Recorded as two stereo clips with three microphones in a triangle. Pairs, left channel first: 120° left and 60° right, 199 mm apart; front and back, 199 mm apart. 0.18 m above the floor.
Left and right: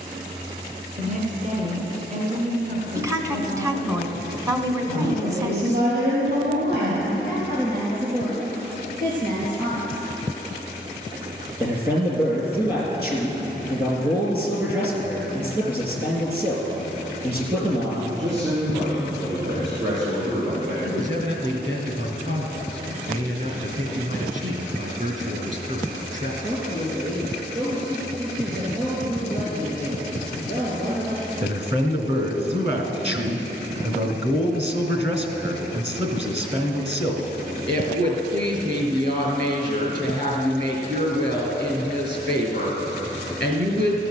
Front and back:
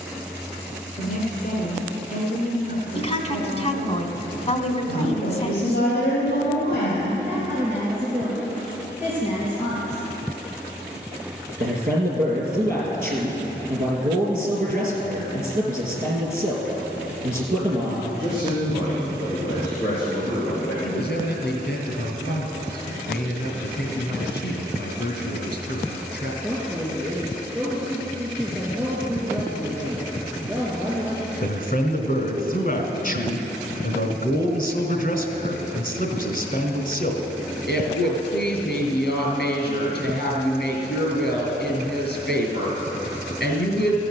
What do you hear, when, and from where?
1.0 s a woman speaking: 30° right, 1.8 m
3.0 s a woman speaking: 5° right, 1.1 m
4.9 s a woman speaking: 35° right, 4.5 m
7.3 s a woman speaking: 100° right, 4 m
11.6 s a man speaking: 135° right, 3.5 m
18.2 s a man speaking: 75° right, 4.5 m
20.8 s a man speaking: 15° right, 2 m
26.4 s a woman speaking: 100° right, 3.5 m
31.4 s a man speaking: 15° right, 1.6 m
37.7 s a woman speaking: 20° right, 3 m